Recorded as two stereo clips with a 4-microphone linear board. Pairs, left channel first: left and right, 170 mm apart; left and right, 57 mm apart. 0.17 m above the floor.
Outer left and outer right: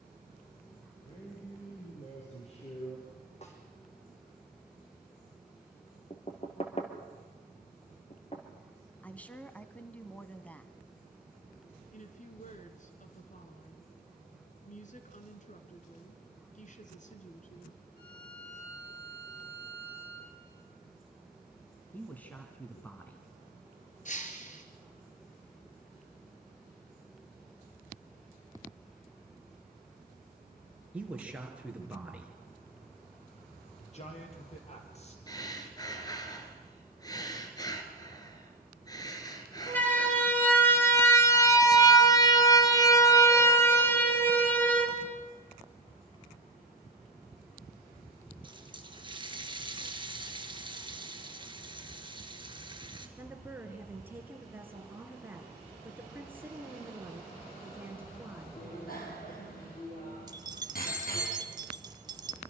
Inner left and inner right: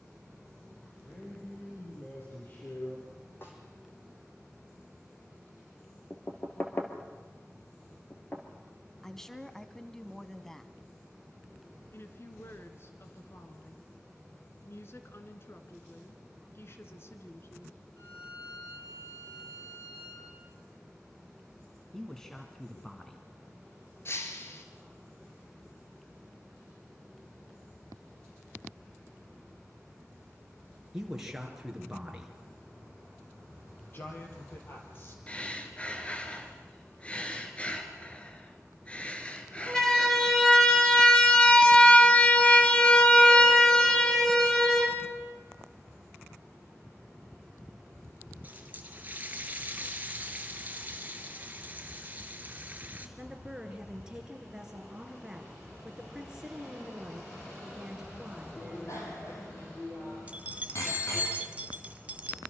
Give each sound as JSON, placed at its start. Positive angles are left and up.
{"t": 1.0, "sound": "a man speaking", "side_deg": 45, "distance_m": 7.5}
{"t": 3.4, "sound": "a snare drum", "side_deg": 45, "distance_m": 4.0}
{"t": 6.1, "sound": "knocking", "side_deg": 40, "distance_m": 2.5}
{"t": 9.0, "sound": "a woman speaking", "side_deg": 10, "distance_m": 1.1}
{"t": 11.9, "sound": "a woman speaking", "side_deg": 50, "distance_m": 2.0}
{"t": 18.0, "sound": "a violin", "side_deg": 55, "distance_m": 8.5}
{"t": 21.9, "sound": "a man speaking", "side_deg": 10, "distance_m": 2.0}
{"t": 24.1, "sound": "breaking glass", "side_deg": 50, "distance_m": 2.0}
{"t": 30.9, "sound": "a man speaking", "side_deg": -10, "distance_m": 3.5}
{"t": 33.8, "sound": "a man speaking", "side_deg": 40, "distance_m": 4.0}
{"t": 35.3, "sound": "breathing", "side_deg": 25, "distance_m": 2.0}
{"t": 39.7, "sound": "a siren", "side_deg": 10, "distance_m": 3.5}
{"t": 48.4, "sound": "a running tap", "side_deg": -30, "distance_m": 1.7}
{"t": 53.2, "sound": "a woman speaking", "side_deg": -10, "distance_m": 3.0}
{"t": 58.6, "sound": "a bicycle bell", "side_deg": 60, "distance_m": 4.5}
{"t": 60.3, "sound": "keys jangling", "side_deg": -25, "distance_m": 0.7}